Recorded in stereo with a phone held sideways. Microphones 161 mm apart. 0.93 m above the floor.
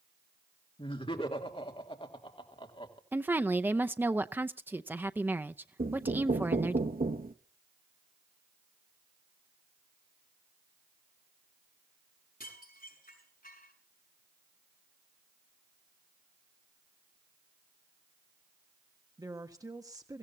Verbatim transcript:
And finally, they must know what constitutes a happy marriage, what to aim for in their... There are still spitting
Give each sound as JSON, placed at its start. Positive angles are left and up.
{"t": 0.8, "sound": "laughter", "side_deg": 35, "distance_m": 2.5}
{"t": 3.1, "sound": "a woman speaking", "side_deg": -10, "distance_m": 0.5}
{"t": 5.8, "sound": "knocking", "side_deg": -60, "distance_m": 0.9}
{"t": 12.4, "sound": "dishes clattering", "side_deg": 65, "distance_m": 6.0}
{"t": 19.2, "sound": "a woman speaking", "side_deg": -20, "distance_m": 1.3}